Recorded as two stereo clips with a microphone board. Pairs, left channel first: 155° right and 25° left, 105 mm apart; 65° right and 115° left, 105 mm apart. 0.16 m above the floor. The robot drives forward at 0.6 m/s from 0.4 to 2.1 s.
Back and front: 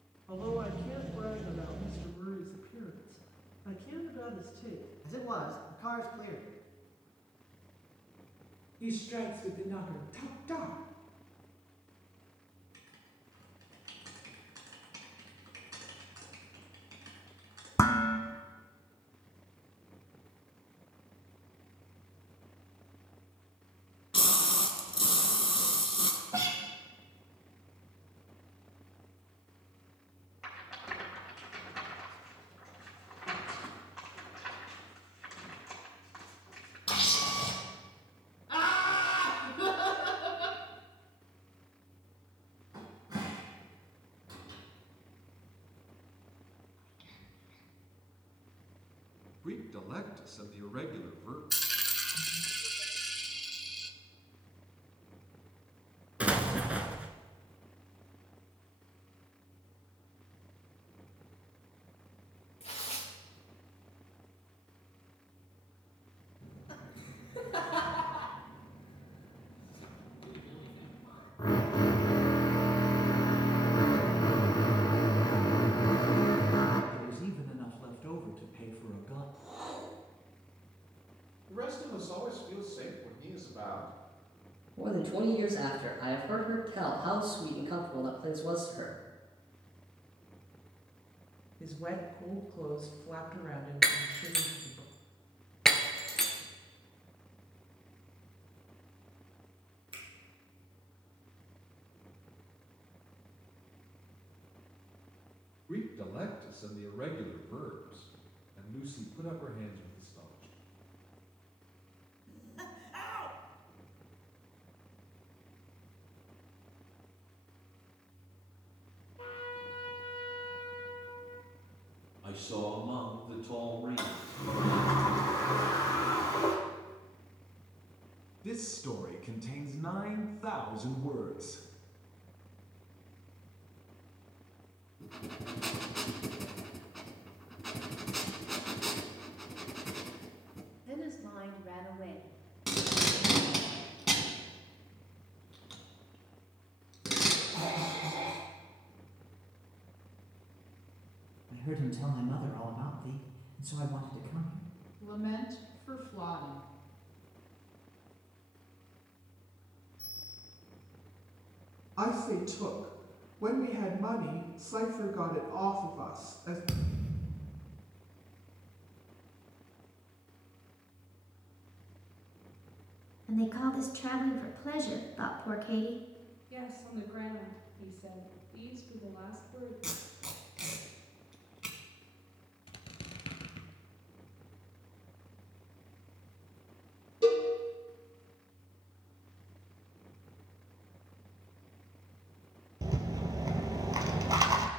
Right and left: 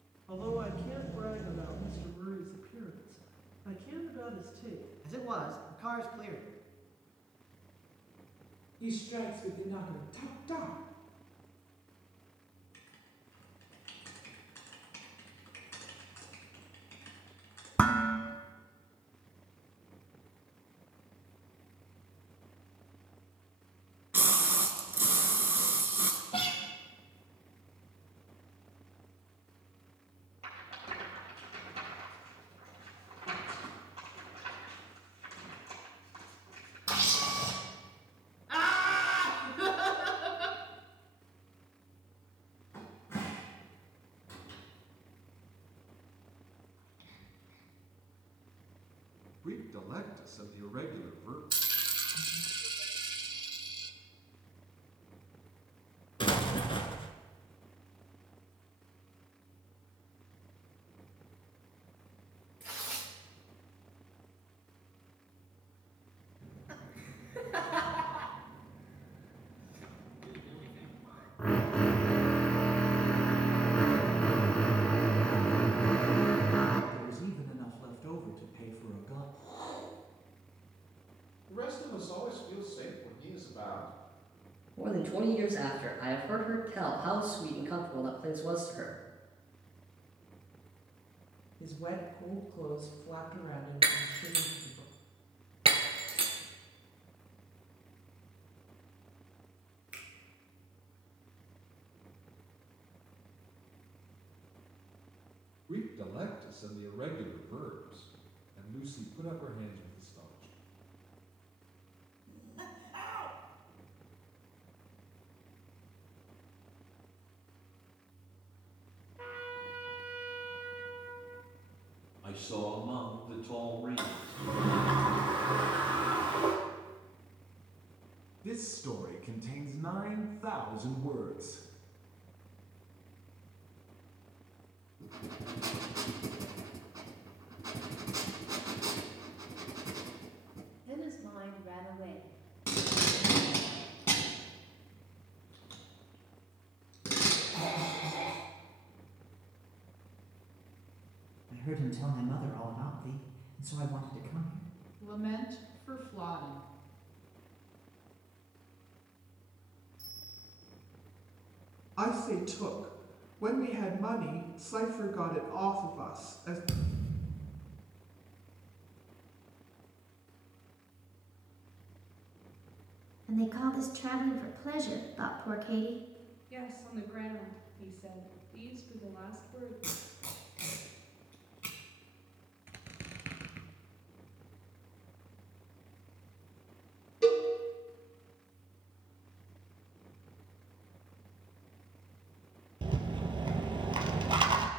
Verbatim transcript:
Although I can't brag about Mister Murray's appearance, I can about his take. As it was, the car is clear. He strikes with the knocker. Tock, tock. We delect us of the irregular verb. More than twenty years after, I have heard her tell how sweet and comfortable that place was to her. His wet, cool clothes flapped around him and shivered people. Reap delectus of the irregular verbs, and Lucy put up her hand in nostalgia. I saw among the tall reeds. This story contains nine thousand words. Then his mind ran away. I heard him tell my mother all about thee, and so I wanted to come. Lament for Flodden. I say took. When we had money, Cypher got it off of us. As and they call this traveling for pleasure, thought poor Katie. Yes, on the ground, he said. These were the last words.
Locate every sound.
0.3 s a woman speaking: 20° left, 1.5 m; by 4.9 s 160° left, 1.6 m
5.0 s a man speaking: 165° right, 1.4 m
8.8 s a woman speaking: 90° right, 2.5 m
12.7 s writing: 15° right, 1.8 m
17.8 s dishes clattering: 135° right, 0.9 m
24.1 s a splash: straight behind, 0.8 m
26.3 s a guitar: 40° right, 1.3 m
30.4 s a rattle: 110° left, 4.5 m
36.9 s a camera shutter: 175° left, 1.9 m
38.5 s laughter: 155° right, 2 m
42.7 s a cupboard door: 10° right, 2.0 m
46.8 s whispering: 130° left, 1.8 m
49.4 s a man speaking: 110° left, 1.2 m
51.5 s a dropped coin: 110° left, 0.5 m
56.2 s an explosion: 50° right, 0.8 m
62.6 s tearing paper: 175° right, 2.5 m
66.4 s laughter: 175° right, 2 m
71.4 s a drill: 145° right, 0.9 m
76.9 s a man speaking: 95° right, 1.9 m
79.3 s a whoosh: 65° right, 1.4 m
81.5 s a man speaking: 30° right, 4.5 m
84.8 s a man speaking: 40° left, 2.5 m
91.6 s a woman speaking: 80° right, 2 m
93.8 s breaking glass: 115° left, 1.6 m
99.9 s a finger snap: 40° left, 1.9 m
105.7 s a man speaking: 120° left, 4 m
112.3 s laughter: 115° left, 2 m
119.2 s a trumpet: 175° right, 1.2 m
122.2 s a man speaking: 5° left, 4 m
124.0 s a sliding door: 145° left, 1.9 m
128.4 s a man speaking: 125° left, 1.1 m
135.0 s breathing: 115° left, 1.0 m
140.8 s a woman speaking: 115° left, 4 m
142.7 s tape being pulled: 65° right, 1.8 m
147.5 s a cough: 10° left, 3 m
151.5 s a man speaking: 50° left, 2.5 m
155.0 s a woman speaking: 130° right, 1.6 m
160.0 s a bell: 5° right, 5 m
162.0 s a woman speaking: 25° left, 1.5 m
166.7 s a thud: 100° left, 0.5 m
173.3 s a woman speaking: 155° left, 1.2 m
176.5 s a woman speaking: 15° left, 2.5 m
179.8 s tape being pulled: 50° right, 1.6 m
182.7 s a squeak: straight behind, 0.6 m
187.2 s a cowbell: 15° left, 3 m
192.8 s a rattle: 75° left, 0.7 m